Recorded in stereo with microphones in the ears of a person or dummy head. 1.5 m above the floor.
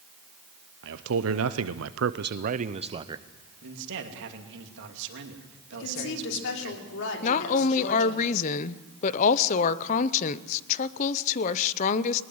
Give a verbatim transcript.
I have told her nothing of my purpose in writing this letter. Instead of having any thought of surrender, conceived a special grudge. Not only our reason, but also our conscience truckles to our strongest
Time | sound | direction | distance
0.8 | a man speaking | 65° right (ahead or behind) | 0.9 m
3.6 | a man speaking | 65° right (ahead or behind) | 2.5 m
5.7 | a woman speaking | 75° left (ahead or behind) | 3.5 m
7.2 | a woman speaking | 40° left (ahead or behind) | 0.8 m